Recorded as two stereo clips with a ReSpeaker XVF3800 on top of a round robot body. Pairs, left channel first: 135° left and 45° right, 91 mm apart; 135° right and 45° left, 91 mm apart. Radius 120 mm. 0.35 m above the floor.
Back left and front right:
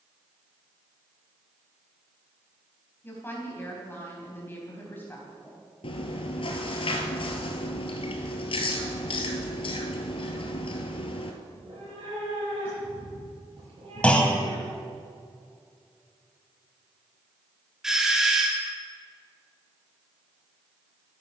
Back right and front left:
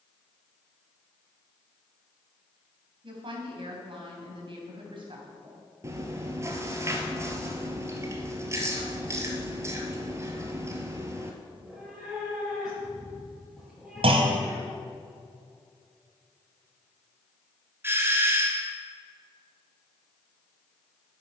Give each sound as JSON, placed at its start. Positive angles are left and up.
{"t": 3.0, "sound": "a woman speaking", "azimuth_deg": 70, "distance_m": 4.0}
{"t": 5.8, "sound": "chewing", "azimuth_deg": 105, "distance_m": 1.4}
{"t": 11.5, "sound": "a cat meowing", "azimuth_deg": -40, "distance_m": 5.0}
{"t": 14.0, "sound": "a clunk", "azimuth_deg": 55, "distance_m": 1.6}
{"t": 17.8, "sound": "a doorbell", "azimuth_deg": 30, "distance_m": 2.0}